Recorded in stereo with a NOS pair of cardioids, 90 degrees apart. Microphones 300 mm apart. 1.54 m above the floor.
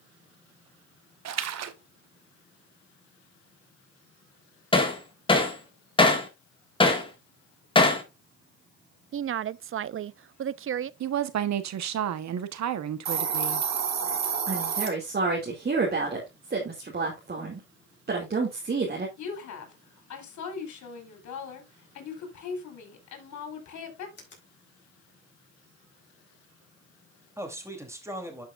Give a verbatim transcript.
He nodded slightly, with a curious... He was by nature shy and retiring to a degree. "I'm very sorry to hear about it," said Mister Blackthorne. "But I don't see that it..." "You have. I saw you showing your dollar, and you could pay for me, and Ma would pay it back." Oh, sweet and strong it was.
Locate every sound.
1.2 s a splash: 60° right, 1.2 m
4.7 s hammering: 15° left, 2 m
9.1 s a woman speaking: 45° right, 0.6 m
11.0 s a woman speaking: 65° right, 1.2 m
13.1 s a hiss: 60° right, 2.5 m
14.5 s a woman speaking: 30° right, 2.5 m
19.2 s a woman speaking: 70° left, 3.5 m
24.2 s a finger snap: 35° left, 4.5 m
27.4 s a man speaking: 10° right, 3.5 m